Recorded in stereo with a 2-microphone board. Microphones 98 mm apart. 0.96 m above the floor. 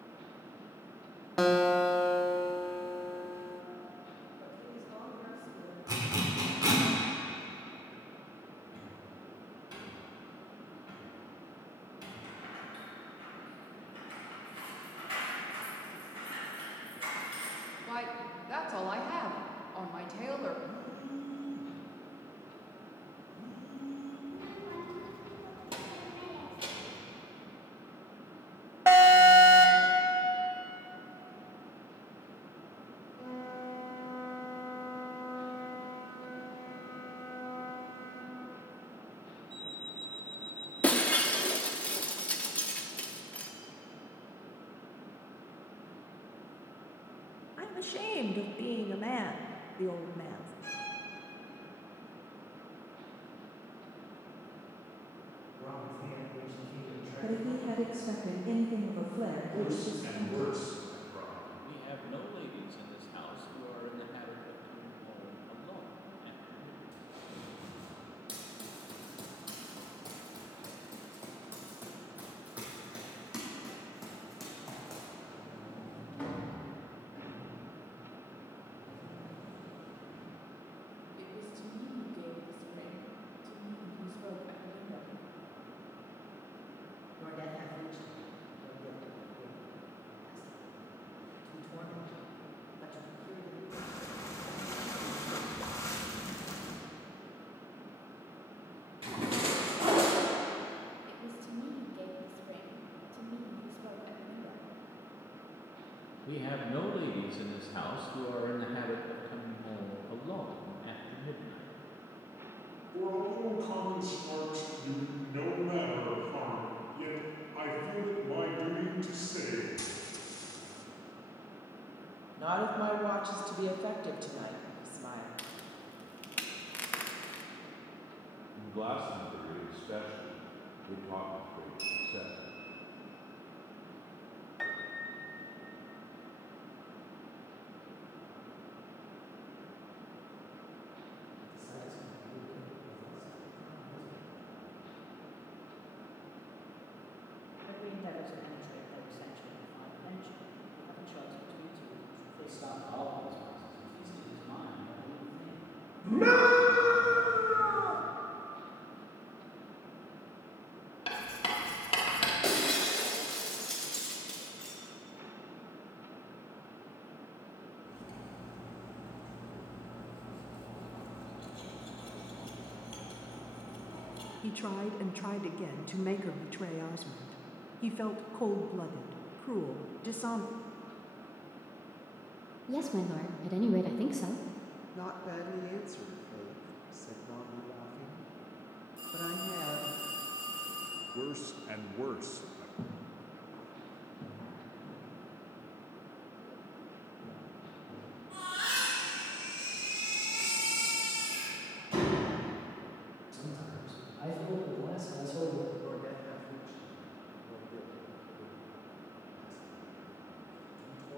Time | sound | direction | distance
1.4 | a guitar | 5° left (ahead or behind) | 0.7 m
4.4 | a woman speaking | 35° right (ahead or behind) | 2.0 m
5.9 | a zipper | 40° right (ahead or behind) | 1.6 m
8.7 | a cupboard door | 45° right (ahead or behind) | 2.5 m
12.2 | keys jangling | 70° right (ahead or behind) | 3.5 m
17.9 | a woman speaking | 5° right (ahead or behind) | 1.1 m
20.6 | a phone buzzing | 70° right (ahead or behind) | 4 m
24.3 | a child speaking | 60° right (ahead or behind) | 1.5 m
28.9 | an alarm | 25° right (ahead or behind) | 0.9 m
33.1 | a flute | 30° left (ahead or behind) | 1.3 m
39.5 | an alarm clock | 65° left (ahead or behind) | 2.5 m
40.8 | breaking glass | 15° left (ahead or behind) | 0.6 m
47.6 | a woman speaking | 25° left (ahead or behind) | 0.6 m
50.6 | a violin | 30° left (ahead or behind) | 1.3 m
55.6 | a man speaking | 5° left (ahead or behind) | 3.5 m
57.2 | a woman speaking | 75° right (ahead or behind) | 1.0 m
59.5 | a man speaking | 45° right (ahead or behind) | 3.5 m
61.6 | a man speaking | 70° left (ahead or behind) | 1.0 m
66.9 | tape being pulled | 85° right | 4 m
68.3 | running footsteps | 65° right (ahead or behind) | 2 m
75.2 | a sliding door | 15° left (ahead or behind) | 1.9 m
81.2 | a woman speaking | 40° right (ahead or behind) | 1.7 m
87.2 | a man speaking | 10° left (ahead or behind) | 2.5 m
93.7 | breathing | 30° left (ahead or behind) | 0.9 m
99.0 | a splash | 65° right (ahead or behind) | 1.4 m
101.1 | a woman speaking | 75° right (ahead or behind) | 1.3 m
106.3 | a man speaking | 50° left (ahead or behind) | 0.7 m
112.9 | a man speaking | 75° right (ahead or behind) | 2.5 m
119.8 | frying | 40° left (ahead or behind) | 0.6 m
122.4 | a woman speaking | 50° right (ahead or behind) | 0.9 m
125.4 | a crack | 15° left (ahead or behind) | 0.7 m
128.6 | a man speaking | 60° right (ahead or behind) | 0.7 m
131.8 | a clink | 25° right (ahead or behind) | 2 m
134.6 | a piano | centre (ahead or behind) | 1.2 m
141.4 | a man speaking | 30° right (ahead or behind) | 3.5 m
147.7 | a man speaking | 60° left (ahead or behind) | 1.5 m
152.4 | a man speaking | 60° right (ahead or behind) | 3.5 m
156.0 | a scream | 25° right (ahead or behind) | 1.2 m
161.1 | writing | 75° left (ahead or behind) | 1.4 m
162.4 | breaking glass | 5° left (ahead or behind) | 1.7 m
167.8 | cutlery clinking | 60° left (ahead or behind) | 1.4 m
174.4 | a woman speaking | 20° left (ahead or behind) | 0.5 m
182.7 | a woman speaking | 5° left (ahead or behind) | 0.5 m
184.9 | a woman speaking | 30° left (ahead or behind) | 0.7 m
189.0 | a phone ringing | 60° right (ahead or behind) | 4 m
191.1 | a man speaking | 25° right (ahead or behind) | 0.5 m
192.8 | footsteps | 10° left (ahead or behind) | 1.4 m
198.3 | a baby crying | 65° right (ahead or behind) | 3.5 m
201.9 | a door slam | 70° right (ahead or behind) | 4 m
203.3 | a man speaking | 35° right (ahead or behind) | 4 m
205.8 | a man speaking | 20° left (ahead or behind) | 1.5 m